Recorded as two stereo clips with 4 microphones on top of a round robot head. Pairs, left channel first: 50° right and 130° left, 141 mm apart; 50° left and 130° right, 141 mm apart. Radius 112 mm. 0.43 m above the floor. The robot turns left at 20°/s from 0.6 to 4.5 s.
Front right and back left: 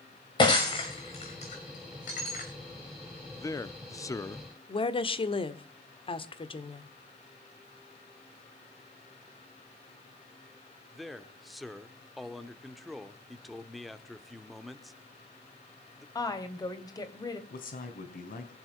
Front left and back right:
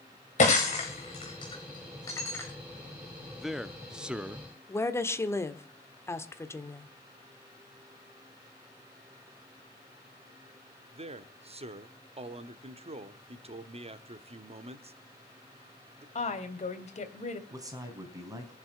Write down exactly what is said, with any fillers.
There, sir. Where does she live? Asked Virginia. There, sir. All under control, he told me after a few moments. I am going to get rid of... What side would be like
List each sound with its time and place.
0.4 s breaking glass: 10° left, 6 m; by 2.5 s 25° right, 6 m
3.4 s a man speaking: 45° right, 0.7 m; by 4.5 s 65° right, 0.7 m
4.7 s a woman speaking: 15° right, 1.6 m
10.9 s a man speaking: 140° right, 1.6 m
16.1 s a woman speaking: 15° left, 2.5 m
17.5 s a man speaking: 65° right, 4.5 m